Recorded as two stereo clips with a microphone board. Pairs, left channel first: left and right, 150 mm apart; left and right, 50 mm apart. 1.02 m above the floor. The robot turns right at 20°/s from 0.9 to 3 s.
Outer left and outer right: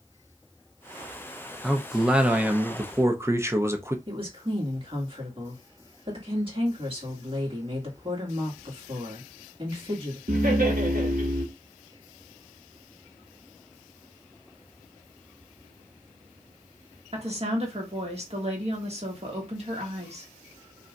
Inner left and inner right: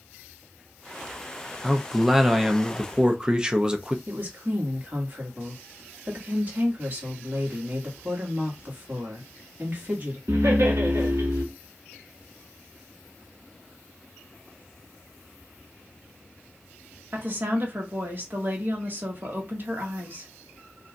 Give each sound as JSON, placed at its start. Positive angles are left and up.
{"t": 1.6, "sound": "a man speaking", "side_deg": 0, "distance_m": 0.7}
{"t": 4.1, "sound": "a woman speaking", "side_deg": -35, "distance_m": 1.9}
{"t": 10.3, "sound": "laughter", "side_deg": -65, "distance_m": 1.4}
{"t": 17.1, "sound": "a woman speaking", "side_deg": -45, "distance_m": 1.7}